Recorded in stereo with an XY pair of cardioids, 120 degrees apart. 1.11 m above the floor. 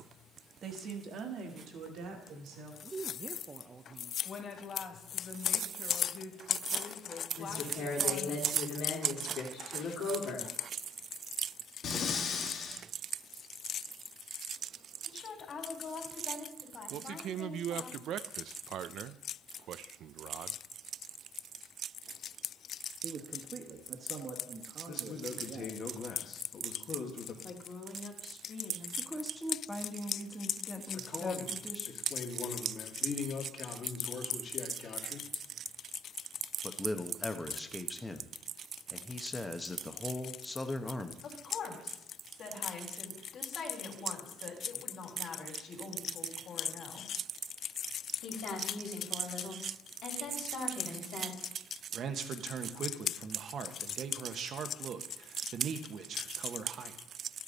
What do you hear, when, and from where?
0.6 s a woman speaking: 45° right, 1.4 m; by 2.7 s 75° right, 3 m
2.8 s a woman speaking: 30° right, 0.6 m
4.2 s a woman speaking: 40° left, 2 m
7.4 s a woman speaking: 70° left, 2.5 m
11.8 s breathing: 50° left, 1.3 m
15.0 s a woman speaking: 45° left, 3.5 m
16.9 s a man speaking: 65° right, 0.5 m
23.0 s a man speaking: 45° right, 1.5 m
24.9 s a man speaking: 50° left, 1.7 m
27.4 s a woman speaking: 40° left, 2 m
29.0 s a woman speaking: straight ahead, 1.4 m
30.9 s a man speaking: 45° left, 2.5 m
36.6 s a man speaking: 10° left, 0.9 m
41.2 s a woman speaking: 55° left, 3 m
48.2 s a woman speaking: 65° left, 3 m
51.9 s a man speaking: 50° right, 1.1 m